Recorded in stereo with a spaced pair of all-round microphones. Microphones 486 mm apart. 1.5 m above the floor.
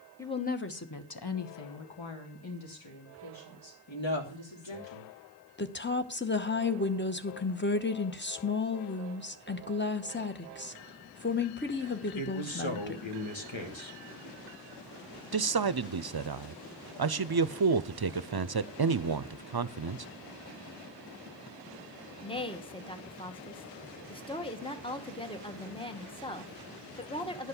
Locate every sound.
0.2 s a woman speaking: 5° left (ahead or behind), 1.2 m; by 4.9 s 70° left (ahead or behind), 4 m
3.9 s a woman speaking: 75° left (ahead or behind), 3 m
5.6 s a woman speaking: 25° left (ahead or behind), 1.1 m
12.2 s a man speaking: 85° left, 1.9 m
15.3 s a man speaking: 55° right (ahead or behind), 0.5 m
22.2 s a woman speaking: 10° left (ahead or behind), 1.3 m